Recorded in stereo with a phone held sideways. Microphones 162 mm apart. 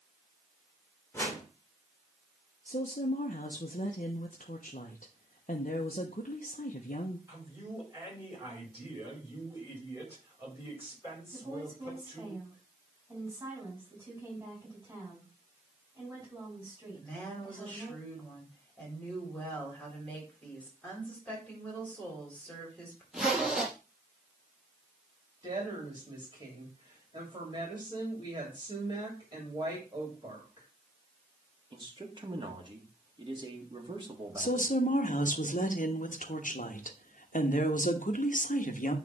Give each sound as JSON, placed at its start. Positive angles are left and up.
{"t": 1.1, "sound": "a whoosh", "side_deg": 15, "distance_m": 2.5}
{"t": 2.6, "sound": "a woman speaking", "side_deg": 55, "distance_m": 1.0}
{"t": 7.3, "sound": "a man speaking", "side_deg": -15, "distance_m": 4.5}
{"t": 11.3, "sound": "a woman speaking", "side_deg": -20, "distance_m": 5.0}
{"t": 16.9, "sound": "a woman speaking", "side_deg": 10, "distance_m": 3.5}
{"t": 23.1, "sound": "a zipper", "side_deg": -5, "distance_m": 3.5}
{"t": 25.4, "sound": "a woman speaking", "side_deg": -30, "distance_m": 3.0}
{"t": 31.7, "sound": "a man speaking", "side_deg": -30, "distance_m": 1.7}
{"t": 34.4, "sound": "a woman speaking", "side_deg": 55, "distance_m": 1.3}